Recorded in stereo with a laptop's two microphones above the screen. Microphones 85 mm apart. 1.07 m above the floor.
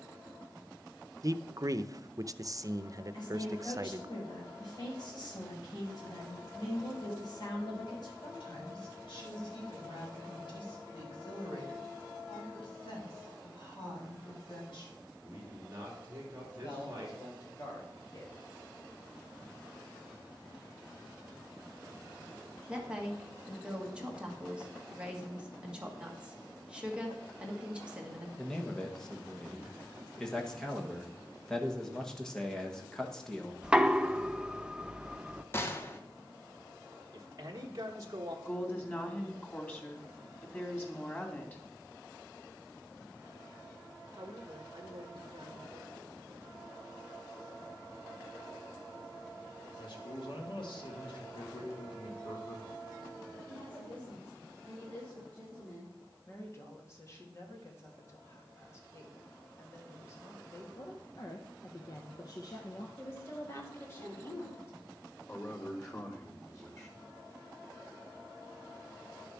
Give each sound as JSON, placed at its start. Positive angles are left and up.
{"t": 1.2, "sound": "a man speaking", "side_deg": -40, "distance_m": 0.6}
{"t": 3.1, "sound": "a woman speaking", "side_deg": 55, "distance_m": 5.0}
{"t": 8.2, "sound": "a woman speaking", "side_deg": 75, "distance_m": 7.5}
{"t": 15.1, "sound": "a man speaking", "side_deg": -25, "distance_m": 3.0}
{"t": 16.6, "sound": "a man speaking", "side_deg": 45, "distance_m": 4.0}
{"t": 22.7, "sound": "a woman speaking", "side_deg": -10, "distance_m": 1.6}
{"t": 28.4, "sound": "a man speaking", "side_deg": 5, "distance_m": 1.3}
{"t": 33.6, "sound": "knocking", "side_deg": -10, "distance_m": 0.6}
{"t": 35.5, "sound": "a gunshot", "side_deg": 30, "distance_m": 1.0}
{"t": 37.1, "sound": "a man speaking", "side_deg": -40, "distance_m": 1.1}
{"t": 38.5, "sound": "a woman speaking", "side_deg": 25, "distance_m": 3.0}
{"t": 44.1, "sound": "a woman speaking", "side_deg": -50, "distance_m": 1.2}
{"t": 49.8, "sound": "a man speaking", "side_deg": 75, "distance_m": 2.5}
{"t": 53.5, "sound": "a woman speaking", "side_deg": 35, "distance_m": 5.5}
{"t": 56.3, "sound": "a woman speaking", "side_deg": 35, "distance_m": 2.0}
{"t": 60.8, "sound": "a woman speaking", "side_deg": 50, "distance_m": 0.9}
{"t": 63.0, "sound": "a woman speaking", "side_deg": 30, "distance_m": 2.5}
{"t": 65.3, "sound": "a man speaking", "side_deg": 45, "distance_m": 2.5}